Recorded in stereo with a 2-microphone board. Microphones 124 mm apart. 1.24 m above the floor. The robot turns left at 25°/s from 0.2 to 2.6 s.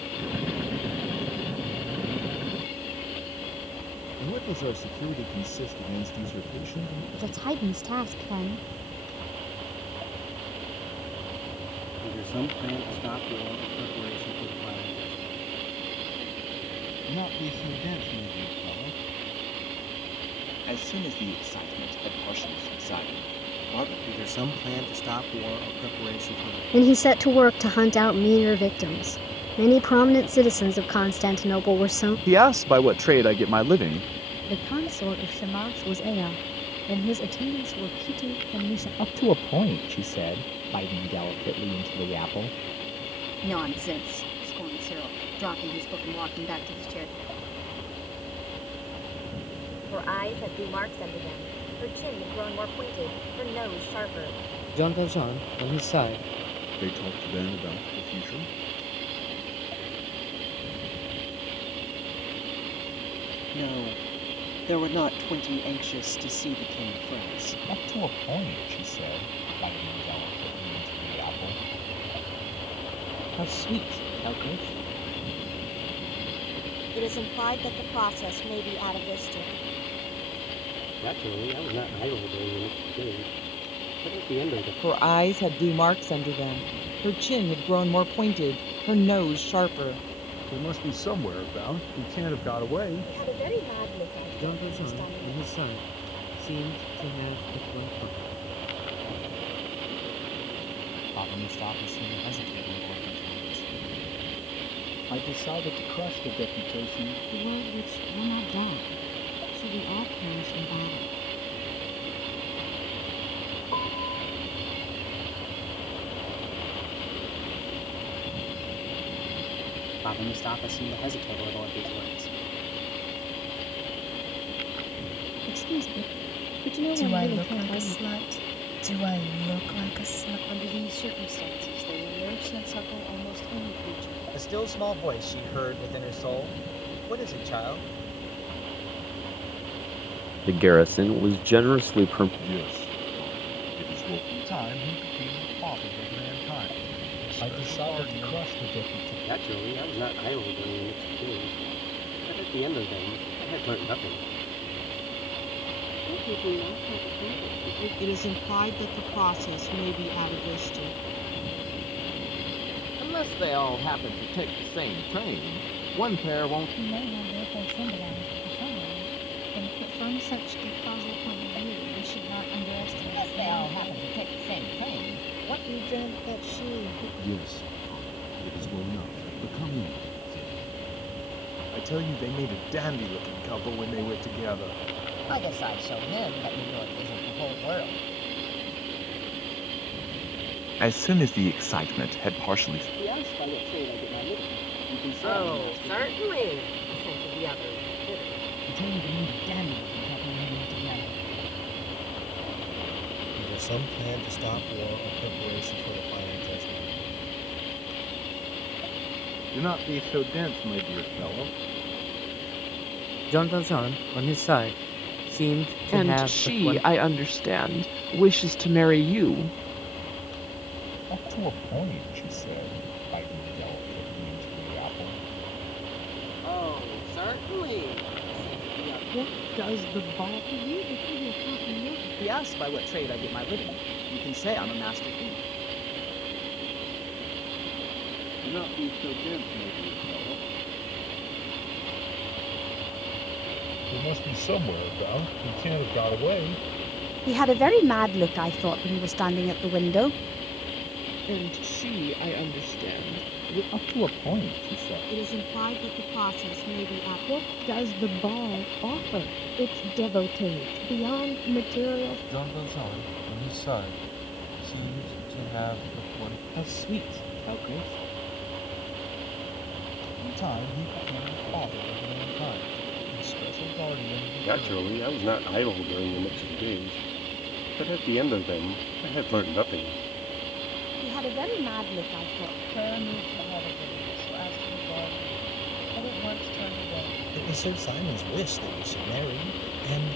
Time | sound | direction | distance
4.2 | a man speaking | 65° left (ahead or behind) | ?
7.1 | a woman speaking | 35° right (ahead or behind) | ?
12.0 | a man speaking | 10° left (ahead or behind) | ?
17.1 | a man speaking | 80° left | ?
20.7 | a man speaking | 65° left (ahead or behind) | ?
24.1 | a man speaking | 25° right (ahead or behind) | ?
26.7 | a woman speaking | 25° left (ahead or behind) | ?
32.3 | a man speaking | 25° right (ahead or behind) | ?
34.5 | a woman speaking | 25° left (ahead or behind) | ?
39.0 | a man speaking | 65° left (ahead or behind) | ?
43.4 | a woman speaking | 10° left (ahead or behind) | ?
49.9 | a woman speaking | 15° left (ahead or behind) | ?
54.8 | a man speaking | 65° left (ahead or behind) | ?
56.8 | a man speaking | 20° left (ahead or behind) | ?
63.5 | a woman speaking | 70° left (ahead or behind) | ?
67.7 | a man speaking | 70° left (ahead or behind) | ?
73.4 | a man speaking | 50° left (ahead or behind) | ?
77.0 | a woman speaking | 50° left (ahead or behind) | ?
81.0 | a man speaking | 50° left (ahead or behind) | ?
84.8 | a woman speaking | 50° left (ahead or behind) | ?
90.5 | a man speaking | 30° left (ahead or behind) | ?
93.0 | a woman speaking | 85° left | ?
94.4 | a man speaking | 65° left (ahead or behind) | ?
101.2 | a man speaking | 55° left (ahead or behind) | ?
105.1 | a man speaking | 40° left (ahead or behind) | ?
107.3 | a woman speaking | 75° left (ahead or behind) | ?
113.7 | a piano | 60° left (ahead or behind) | ?
120.0 | a man speaking | 40° left (ahead or behind) | ?
125.5 | a woman speaking | 60° left (ahead or behind) | ?
127.0 | a woman speaking | 20° left (ahead or behind) | ?
130.5 | a woman speaking | 40° left (ahead or behind) | ?
134.3 | a man speaking | 35° left (ahead or behind) | ?
140.5 | a man speaking | 15° right (ahead or behind) | ?
142.4 | a man speaking | 20° left (ahead or behind) | ?
144.3 | a man speaking | 10° left (ahead or behind) | ?
147.4 | a man speaking | 30° left (ahead or behind) | ?
149.3 | a man speaking | 40° left (ahead or behind) | ?
156.1 | a woman speaking | 65° left (ahead or behind) | ?
158.0 | a woman speaking | 60° left (ahead or behind) | ?
163.0 | a woman speaking | 40° left (ahead or behind) | ?
166.8 | a woman speaking | 35° left (ahead or behind) | ?
169.8 | a woman speaking | 55° left (ahead or behind) | ?
173.1 | a woman speaking | 55° left (ahead or behind) | ?
175.7 | a woman speaking | 65° left (ahead or behind) | ?
177.2 | a man speaking | 35° left (ahead or behind) | ?
181.7 | a man speaking | 20° left (ahead or behind) | ?
185.3 | a woman speaking | 35° left (ahead or behind) | ?
190.8 | a man speaking | 20° left (ahead or behind) | ?
193.0 | a man speaking | 80° left | ?
195.2 | a woman speaking | 15° left (ahead or behind) | ?
198.7 | a man speaking | 90° left | ?
203.4 | a man speaking | 90° left | ?
209.5 | a man speaking | 10° right (ahead or behind) | ?
213.3 | a man speaking | 15° left (ahead or behind) | ?
215.9 | a woman speaking | 10° left (ahead or behind) | ?
221.1 | a man speaking | 70° left (ahead or behind) | ?
226.4 | a woman speaking | 50° left (ahead or behind) | ?
229.1 | a woman speaking | 10° left (ahead or behind) | ?
230.5 | a woman speaking | 45° left (ahead or behind) | ?
232.2 | a man speaking | 25° left (ahead or behind) | ?
238.4 | a man speaking | 25° left (ahead or behind) | ?
243.9 | a man speaking | 85° left | ?
247.3 | a woman speaking | centre (ahead or behind) | ?
251.3 | a woman speaking | 75° left (ahead or behind) | ?
253.7 | a man speaking | 50° left (ahead or behind) | ?
255.1 | a woman speaking | 50° left (ahead or behind) | ?
257.3 | a woman speaking | 25° left (ahead or behind) | ?
262.3 | a man speaking | 40° left (ahead or behind) | ?
266.5 | a man speaking | 80° left | ?
270.2 | a man speaking | 55° left (ahead or behind) | ?
274.4 | a man speaking | 45° left (ahead or behind) | ?
281.0 | a woman speaking | 20° right (ahead or behind) | ?
282.7 | a woman speaking | 40° left (ahead or behind) | ?
287.4 | a man speaking | 75° left (ahead or behind) | ?